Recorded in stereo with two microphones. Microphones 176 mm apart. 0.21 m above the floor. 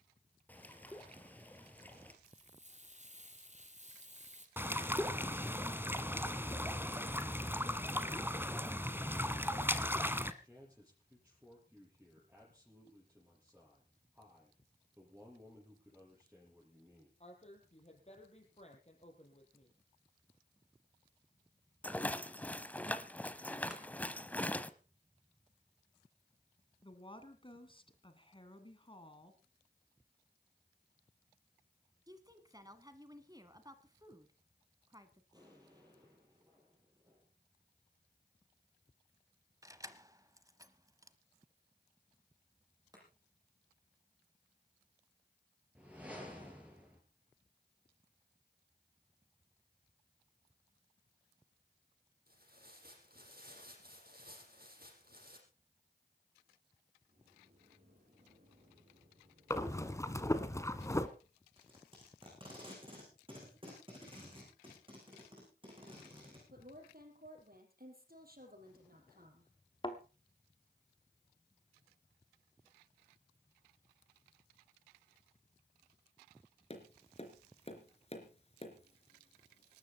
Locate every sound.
0.5 s a bird: 10° left (ahead or behind), 2.5 m
2.2 s frying: 40° right (ahead or behind), 2.5 m
4.6 s a bird: 10° right (ahead or behind), 1.0 m
10.4 s a man speaking: 10° right (ahead or behind), 6 m
17.2 s a woman speaking: 40° left (ahead or behind), 5.5 m
21.8 s a rattle: 10° left (ahead or behind), 0.9 m
23.7 s chopping: 5° right (ahead or behind), 3 m
26.8 s a woman speaking: 30° left (ahead or behind), 2 m
32.1 s a woman speaking: 20° right (ahead or behind), 1.8 m
35.3 s an explosion: 25° right (ahead or behind), 6 m
39.6 s keys jangling: 20° right (ahead or behind), 0.9 m
42.9 s chopping: 20° right (ahead or behind), 7.5 m
45.8 s a whoosh: 5° right (ahead or behind), 5.5 m
52.3 s tearing paper: 60° right (ahead or behind), 5 m
57.1 s a sliding door: 50° right (ahead or behind), 7 m
59.5 s breathing: 15° left (ahead or behind), 1.1 m
61.6 s tape being pulled: 30° right (ahead or behind), 8 m
66.5 s a woman speaking: 60° right (ahead or behind), 5.5 m
69.8 s a thud: 25° left (ahead or behind), 2 m
76.7 s tapping: 35° left (ahead or behind), 3.5 m